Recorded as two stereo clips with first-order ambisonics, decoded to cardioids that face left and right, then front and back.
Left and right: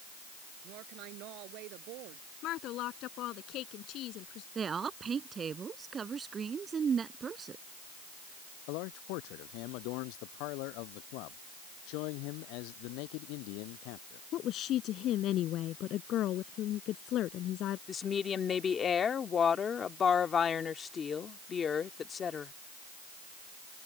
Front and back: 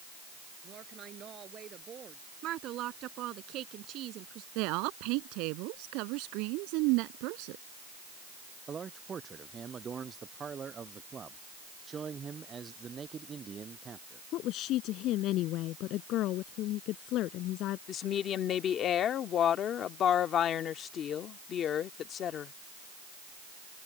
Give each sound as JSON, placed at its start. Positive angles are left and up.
{"t": 0.6, "sound": "a woman speaking", "azimuth_deg": -125}
{"t": 2.4, "sound": "a woman speaking", "azimuth_deg": 135}
{"t": 4.5, "sound": "a woman speaking", "azimuth_deg": -160}
{"t": 8.7, "sound": "a man speaking", "azimuth_deg": 110}
{"t": 14.3, "sound": "a woman speaking", "azimuth_deg": 40}
{"t": 17.9, "sound": "a woman speaking", "azimuth_deg": 35}